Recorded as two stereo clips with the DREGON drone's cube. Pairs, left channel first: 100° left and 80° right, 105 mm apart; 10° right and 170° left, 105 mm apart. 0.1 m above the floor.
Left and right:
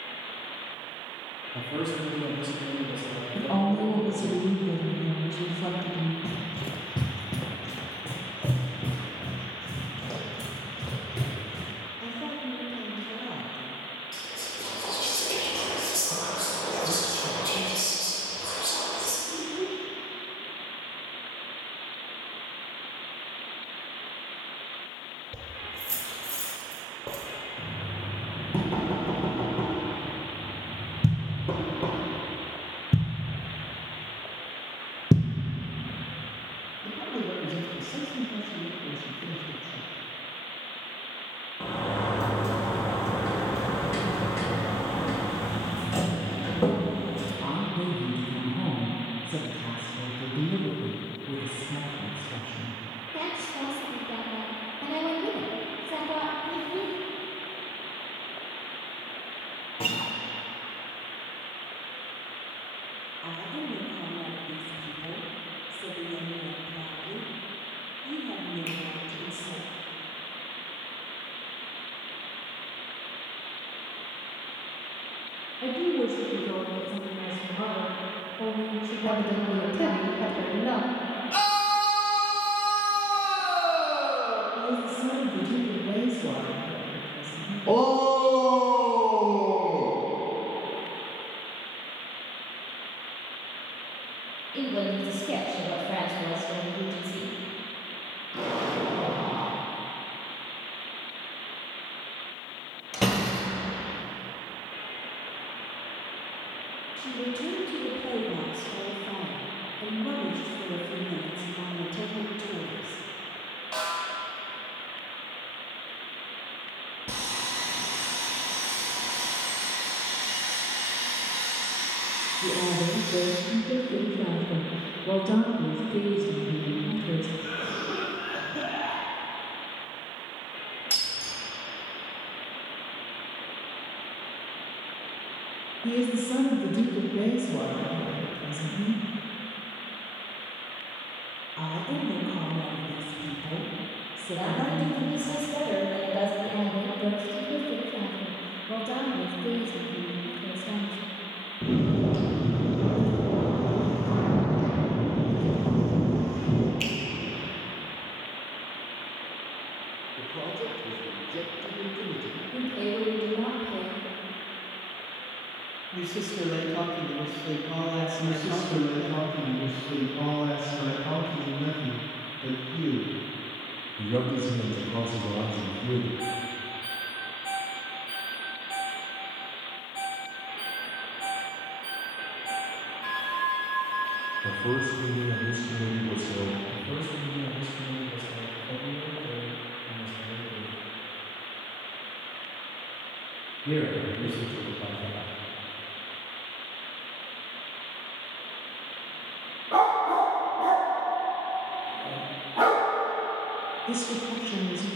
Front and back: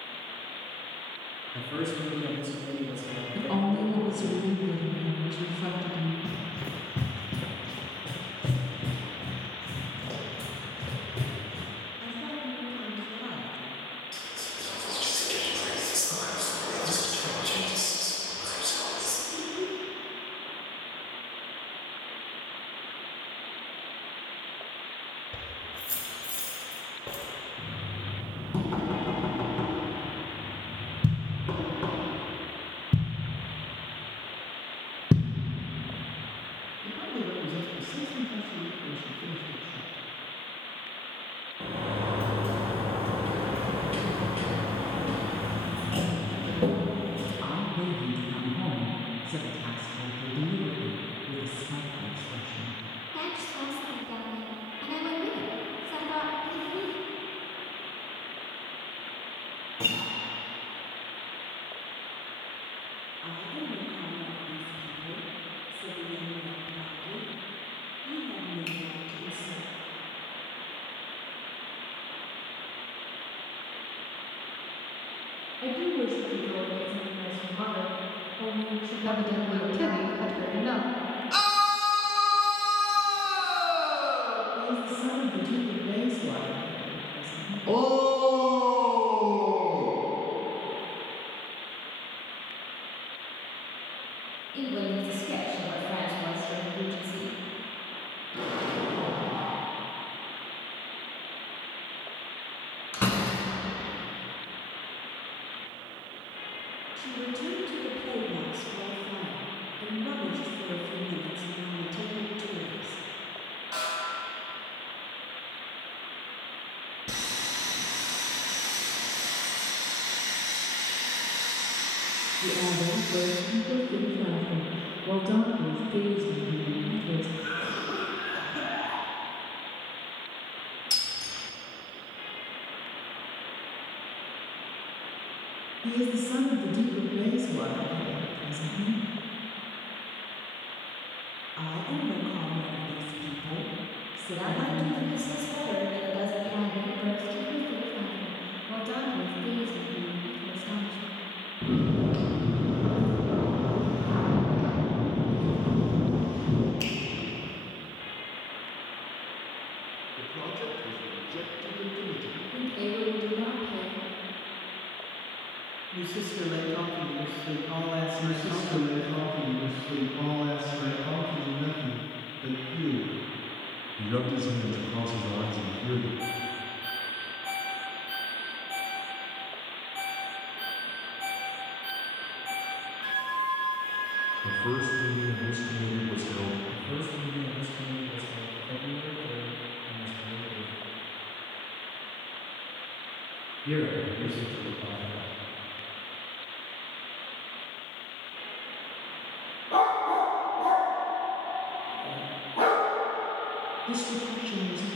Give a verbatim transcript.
The first movie of this movie was uh, Oh, it was really good, man. It was reflected in I do wish that you don't get something nice from mother, only she evidently little Teddy had heard enough. Oh! It was the son of the Duke of Bayswater. Oh! England is a sketch of what France was during the Regency. She returned to the playbox for a fire and rummaged for a few minutes among the taken toys. The album was completely flattened, while Donald gazed on him in interest. He is the son of the Duke of Bayswater, isn't he? I only call one of these people. So that might do the business better than it does the anime burst terrific laughter, while Donald gazed at him in astonishment. The project was rejected in committee. And Avery did not pay. Your sister lay talking to her sleep all last night. Your sister lay talking to her sleep all last night, talking to nothing but you. He rubbed his hands across his eyes and grinned. The first meeting of this committee was held. The first meeting of this committee was held February third and was very good. Here are the reasons for the project. This depiction is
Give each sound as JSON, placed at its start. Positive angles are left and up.
{"t": 1.5, "sound": "a man speaking", "azimuth_deg": -100, "distance_m": 1.7}
{"t": 3.4, "sound": "a woman speaking", "azimuth_deg": 85, "distance_m": 1.3}
{"t": 6.2, "sound": "running footsteps", "azimuth_deg": 85, "distance_m": 0.8}
{"t": 12.0, "sound": "a woman speaking", "azimuth_deg": -5, "distance_m": 1.1}
{"t": 14.1, "sound": "whispering", "azimuth_deg": 70, "distance_m": 2.0}
{"t": 19.3, "sound": "a child speaking", "azimuth_deg": -155, "distance_m": 1.2}
{"t": 25.3, "sound": "keys jangling", "azimuth_deg": -115, "distance_m": 1.6}
{"t": 27.6, "sound": "knocking", "azimuth_deg": -45, "distance_m": 1.4}
{"t": 31.0, "sound": "a thud", "azimuth_deg": 100, "distance_m": 0.6}
{"t": 36.8, "sound": "a man speaking", "azimuth_deg": 125, "distance_m": 1.6}
{"t": 41.6, "sound": "a sliding door", "azimuth_deg": 160, "distance_m": 0.9}
{"t": 47.4, "sound": "a woman speaking", "azimuth_deg": 55, "distance_m": 1.1}
{"t": 53.1, "sound": "a woman speaking", "azimuth_deg": -40, "distance_m": 1.2}
{"t": 56.4, "sound": "a child speaking", "azimuth_deg": 25, "distance_m": 1.0}
{"t": 59.8, "sound": "a guitar", "azimuth_deg": 110, "distance_m": 0.7}
{"t": 63.2, "sound": "a woman speaking", "azimuth_deg": -120, "distance_m": 1.4}
{"t": 68.7, "sound": "a finger snap", "azimuth_deg": 65, "distance_m": 1.3}
{"t": 75.6, "sound": "a woman speaking", "azimuth_deg": 70, "distance_m": 1.5}
{"t": 79.0, "sound": "a woman speaking", "azimuth_deg": 60, "distance_m": 1.2}
{"t": 81.3, "sound": "a scream", "azimuth_deg": 80, "distance_m": 1.1}
{"t": 84.5, "sound": "a woman speaking", "azimuth_deg": -90, "distance_m": 1.7}
{"t": 87.7, "sound": "a shout", "azimuth_deg": 105, "distance_m": 1.5}
{"t": 94.5, "sound": "a woman speaking", "azimuth_deg": -10, "distance_m": 1.4}
{"t": 98.3, "sound": "an explosion", "azimuth_deg": -30, "distance_m": 1.9}
{"t": 102.9, "sound": "a door slam", "azimuth_deg": 10, "distance_m": 1.2}
{"t": 107.0, "sound": "a woman speaking", "azimuth_deg": 165, "distance_m": 1.4}
{"t": 113.7, "sound": "a snare drum", "azimuth_deg": 175, "distance_m": 1.8}
{"t": 117.1, "sound": "sawing", "azimuth_deg": -140, "distance_m": 0.8}
{"t": 122.4, "sound": "a woman speaking", "azimuth_deg": 140, "distance_m": 1.5}
{"t": 127.4, "sound": "a cough", "azimuth_deg": 30, "distance_m": 1.3}
{"t": 130.9, "sound": "breaking glass", "azimuth_deg": 35, "distance_m": 1.5}
{"t": 135.8, "sound": "a woman speaking", "azimuth_deg": 145, "distance_m": 1.3}
{"t": 141.6, "sound": "a woman speaking", "azimuth_deg": -40, "distance_m": 1.6}
{"t": 144.3, "sound": "a woman speaking", "azimuth_deg": -135, "distance_m": 1.7}
{"t": 146.4, "sound": "a woman speaking", "azimuth_deg": 65, "distance_m": 1.3}
{"t": 151.6, "sound": "snoring", "azimuth_deg": 110, "distance_m": 1.2}
{"t": 156.8, "sound": "a finger snap", "azimuth_deg": 15, "distance_m": 1.1}
{"t": 160.2, "sound": "a man speaking", "azimuth_deg": -40, "distance_m": 1.3}
{"t": 162.5, "sound": "a woman speaking", "azimuth_deg": 160, "distance_m": 1.6}
{"t": 165.9, "sound": "a man speaking", "azimuth_deg": -150, "distance_m": 1.2}
{"t": 168.2, "sound": "a man speaking", "azimuth_deg": 110, "distance_m": 1.4}
{"t": 174.0, "sound": "a man speaking", "azimuth_deg": -120, "distance_m": 1.2}
{"t": 176.2, "sound": "a ringtone", "azimuth_deg": -105, "distance_m": 1.5}
{"t": 183.0, "sound": "a flute", "azimuth_deg": 175, "distance_m": 1.1}
{"t": 184.4, "sound": "a man speaking", "azimuth_deg": -45, "distance_m": 1.1}
{"t": 186.7, "sound": "a man speaking", "azimuth_deg": 120, "distance_m": 1.9}
{"t": 193.7, "sound": "a man speaking", "azimuth_deg": 65, "distance_m": 1.8}
{"t": 199.7, "sound": "a dog barking", "azimuth_deg": -25, "distance_m": 2.5}
{"t": 203.9, "sound": "a woman speaking", "azimuth_deg": 105, "distance_m": 1.1}